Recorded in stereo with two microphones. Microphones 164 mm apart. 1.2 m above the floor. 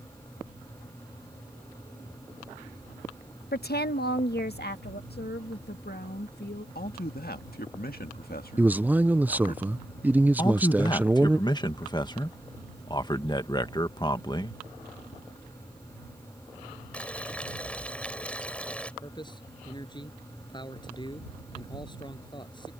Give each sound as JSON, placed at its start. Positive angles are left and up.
{"t": 3.5, "sound": "a woman speaking", "side_deg": 70}
{"t": 5.1, "sound": "a woman speaking", "side_deg": 80}
{"t": 6.8, "sound": "a man speaking", "side_deg": 70}
{"t": 8.6, "sound": "a man speaking", "side_deg": -10}
{"t": 10.4, "sound": "a man speaking", "side_deg": 25}
{"t": 16.9, "sound": "boiling", "side_deg": 5}
{"t": 19.0, "sound": "a man speaking", "side_deg": 30}